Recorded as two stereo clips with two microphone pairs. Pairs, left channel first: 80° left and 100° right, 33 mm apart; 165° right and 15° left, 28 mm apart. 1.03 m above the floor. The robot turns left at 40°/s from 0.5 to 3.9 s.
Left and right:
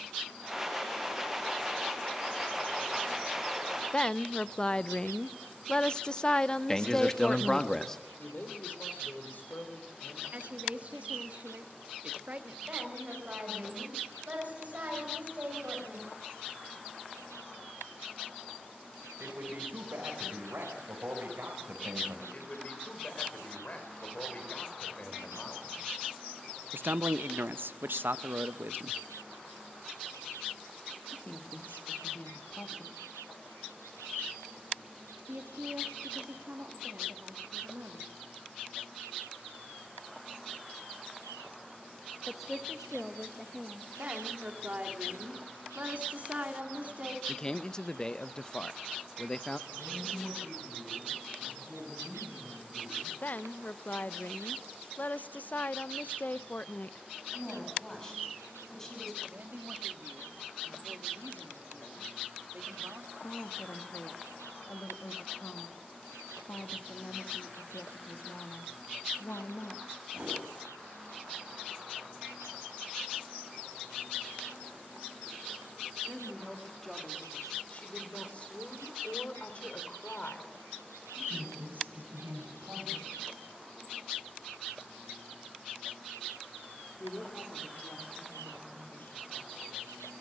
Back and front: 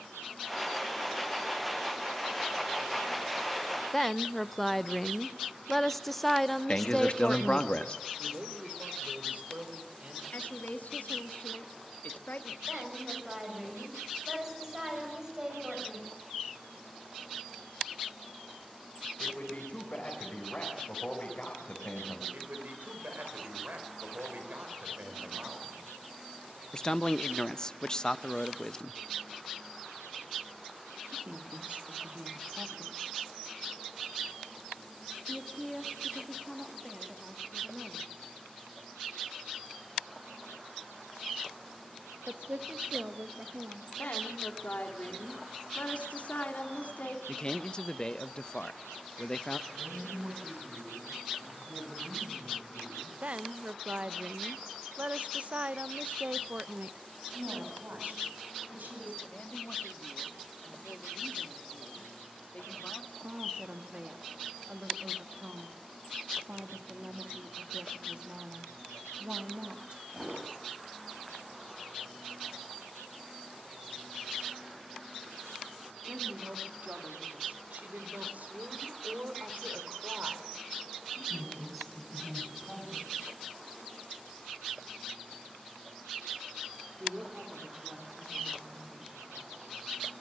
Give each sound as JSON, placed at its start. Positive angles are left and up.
{"t": 3.9, "sound": "a woman speaking", "azimuth_deg": 130, "distance_m": 0.6}
{"t": 6.7, "sound": "a man speaking", "azimuth_deg": 155, "distance_m": 1.4}
{"t": 8.2, "sound": "a man speaking", "azimuth_deg": 55, "distance_m": 4.0}
{"t": 10.3, "sound": "a woman speaking", "azimuth_deg": -145, "distance_m": 1.5}
{"t": 12.7, "sound": "a woman speaking", "azimuth_deg": -50, "distance_m": 7.0}
{"t": 19.2, "sound": "a man speaking", "azimuth_deg": -115, "distance_m": 4.5}
{"t": 22.3, "sound": "a man speaking", "azimuth_deg": 35, "distance_m": 5.0}
{"t": 26.7, "sound": "a man speaking", "azimuth_deg": -100, "distance_m": 0.6}
{"t": 31.1, "sound": "a woman speaking", "azimuth_deg": 55, "distance_m": 2.0}
{"t": 35.3, "sound": "a woman speaking", "azimuth_deg": -75, "distance_m": 2.0}
{"t": 42.3, "sound": "a woman speaking", "azimuth_deg": -10, "distance_m": 1.2}
{"t": 44.0, "sound": "a woman speaking", "azimuth_deg": -140, "distance_m": 3.0}
{"t": 47.3, "sound": "a man speaking", "azimuth_deg": 150, "distance_m": 0.6}
{"t": 49.7, "sound": "a man speaking", "azimuth_deg": 65, "distance_m": 9.0}
{"t": 53.2, "sound": "a woman speaking", "azimuth_deg": 55, "distance_m": 0.5}
{"t": 57.3, "sound": "a woman speaking", "azimuth_deg": 5, "distance_m": 8.0}
{"t": 59.2, "sound": "a man speaking", "azimuth_deg": -125, "distance_m": 2.0}
{"t": 63.2, "sound": "a woman speaking", "azimuth_deg": 70, "distance_m": 1.2}
{"t": 70.1, "sound": "a whoosh", "azimuth_deg": -45, "distance_m": 7.5}
{"t": 76.1, "sound": "a woman speaking", "azimuth_deg": 5, "distance_m": 2.5}
{"t": 77.7, "sound": "a woman speaking", "azimuth_deg": 30, "distance_m": 3.0}
{"t": 81.2, "sound": "a woman speaking", "azimuth_deg": -70, "distance_m": 8.0}
{"t": 87.0, "sound": "a woman speaking", "azimuth_deg": 95, "distance_m": 3.0}